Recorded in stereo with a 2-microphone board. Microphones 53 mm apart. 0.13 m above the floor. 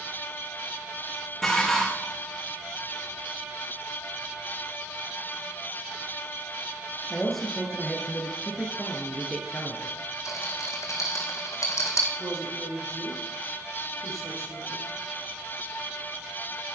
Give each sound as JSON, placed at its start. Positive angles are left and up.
{"t": 1.4, "sound": "dishes clattering", "side_deg": 5, "distance_m": 5.5}
{"t": 7.1, "sound": "a man speaking", "side_deg": 5, "distance_m": 2.5}
{"t": 10.2, "sound": "a rattle", "side_deg": 75, "distance_m": 2.5}
{"t": 12.2, "sound": "a woman speaking", "side_deg": -70, "distance_m": 7.0}